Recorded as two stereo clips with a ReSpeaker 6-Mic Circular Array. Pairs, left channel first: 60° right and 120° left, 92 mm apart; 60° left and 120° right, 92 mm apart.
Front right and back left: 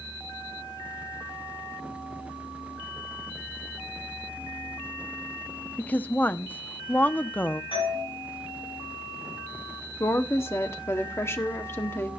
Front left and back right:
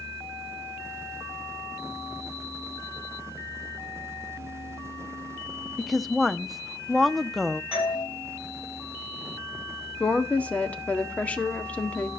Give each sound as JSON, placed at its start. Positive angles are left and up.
{"t": 5.8, "sound": "a woman speaking", "azimuth_deg": -30, "distance_m": 0.7}
{"t": 7.7, "sound": "a doorbell", "azimuth_deg": -40, "distance_m": 8.5}
{"t": 10.0, "sound": "a woman speaking", "azimuth_deg": -10, "distance_m": 1.4}